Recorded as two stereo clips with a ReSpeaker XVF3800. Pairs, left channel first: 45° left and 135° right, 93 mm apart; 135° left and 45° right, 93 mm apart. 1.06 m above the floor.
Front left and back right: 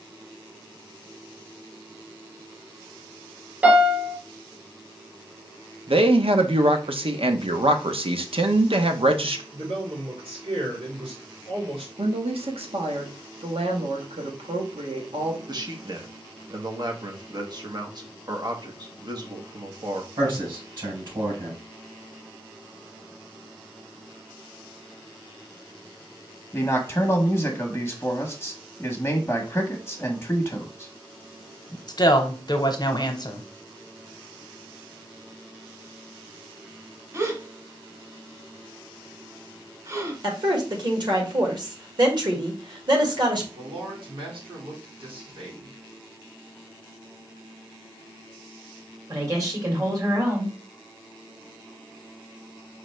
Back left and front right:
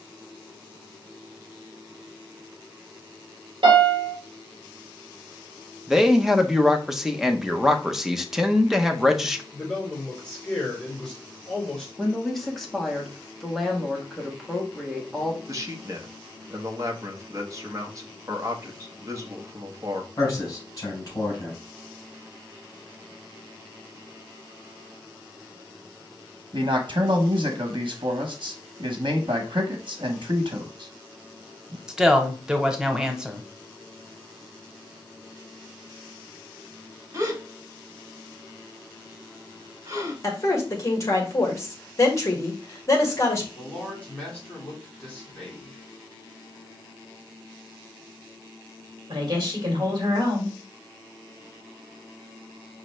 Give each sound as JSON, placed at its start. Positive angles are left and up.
{"t": 3.6, "sound": "a piano", "azimuth_deg": -65, "distance_m": 2.0}
{"t": 5.9, "sound": "a man speaking", "azimuth_deg": -130, "distance_m": 0.7}
{"t": 9.5, "sound": "a man speaking", "azimuth_deg": -145, "distance_m": 3.5}
{"t": 12.0, "sound": "a woman speaking", "azimuth_deg": -135, "distance_m": 1.4}
{"t": 15.5, "sound": "a man speaking", "azimuth_deg": -95, "distance_m": 1.1}
{"t": 20.2, "sound": "a man speaking", "azimuth_deg": -175, "distance_m": 4.0}
{"t": 26.5, "sound": "a man speaking", "azimuth_deg": -25, "distance_m": 0.9}
{"t": 31.9, "sound": "a woman speaking", "azimuth_deg": 35, "distance_m": 0.9}
{"t": 37.1, "sound": "a gasp", "azimuth_deg": -90, "distance_m": 1.1}
{"t": 40.2, "sound": "a woman speaking", "azimuth_deg": -170, "distance_m": 1.6}
{"t": 43.5, "sound": "a man speaking", "azimuth_deg": -150, "distance_m": 3.5}
{"t": 49.1, "sound": "a woman speaking", "azimuth_deg": -80, "distance_m": 2.0}